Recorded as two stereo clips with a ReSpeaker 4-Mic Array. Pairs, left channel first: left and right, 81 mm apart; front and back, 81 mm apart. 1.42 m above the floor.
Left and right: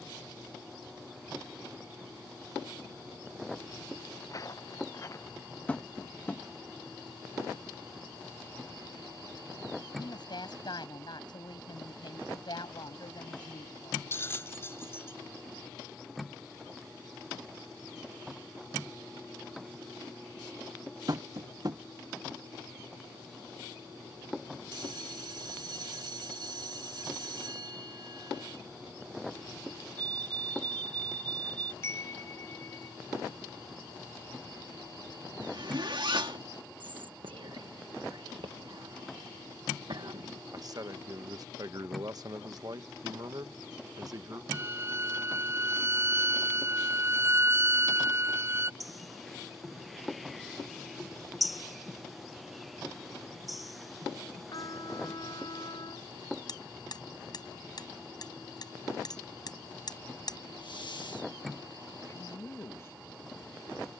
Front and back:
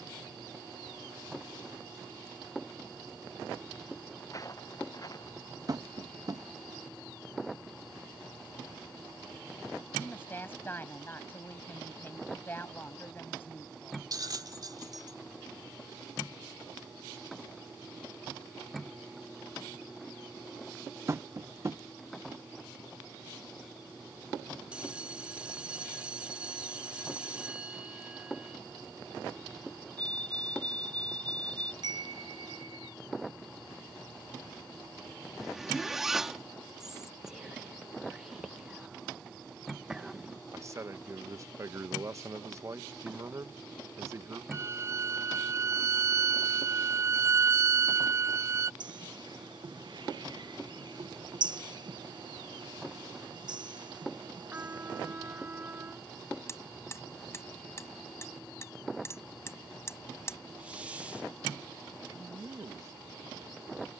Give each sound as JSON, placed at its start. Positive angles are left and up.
{"t": 4.2, "sound": "footsteps", "azimuth_deg": 45}
{"t": 5.7, "sound": "tapping", "azimuth_deg": 160}
{"t": 10.0, "sound": "a woman speaking", "azimuth_deg": 65}
{"t": 14.1, "sound": "a bell", "azimuth_deg": 145}
{"t": 21.1, "sound": "tapping", "azimuth_deg": -125}
{"t": 24.7, "sound": "a bell", "azimuth_deg": -105}
{"t": 30.0, "sound": "a fire alarm", "azimuth_deg": -70}
{"t": 31.8, "sound": "a chime", "azimuth_deg": 150}
{"t": 35.4, "sound": "a zipper", "azimuth_deg": -95}
{"t": 36.8, "sound": "whispering", "azimuth_deg": -95}
{"t": 40.5, "sound": "a man speaking", "azimuth_deg": -125}
{"t": 44.5, "sound": "a violin", "azimuth_deg": -135}
{"t": 48.8, "sound": "a bird", "azimuth_deg": 180}
{"t": 54.5, "sound": "a trumpet", "azimuth_deg": 115}
{"t": 56.5, "sound": "hammering", "azimuth_deg": 60}
{"t": 60.6, "sound": "a hiss", "azimuth_deg": 105}
{"t": 62.1, "sound": "a man speaking", "azimuth_deg": 140}